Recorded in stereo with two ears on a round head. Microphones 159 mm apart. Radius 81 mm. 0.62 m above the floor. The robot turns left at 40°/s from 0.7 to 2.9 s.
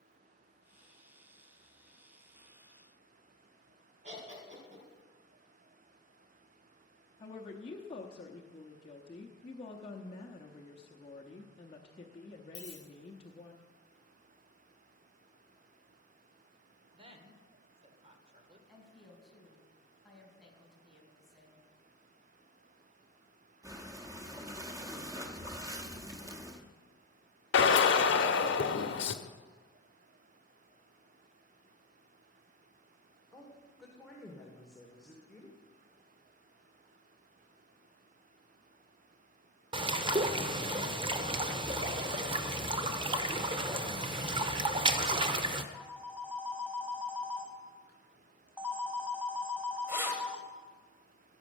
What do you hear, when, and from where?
4.0 s laughter: 40° right (ahead or behind), 5.5 m
7.2 s a woman speaking: 30° left (ahead or behind), 1.0 m
12.6 s a dropped coin: 25° left (ahead or behind), 7.5 m
16.9 s a woman speaking: 35° right (ahead or behind), 1.8 m
18.7 s a woman speaking: centre (ahead or behind), 4 m
23.6 s breathing: 20° right (ahead or behind), 0.9 m
27.5 s a drill: 75° left (ahead or behind), 0.9 m
33.3 s a woman speaking: 5° left (ahead or behind), 1.8 m
39.7 s a bird: 30° right (ahead or behind), 0.9 m
45.7 s a phone ringing: 10° right (ahead or behind), 2.5 m
49.9 s keys jangling: 15° right (ahead or behind), 1.8 m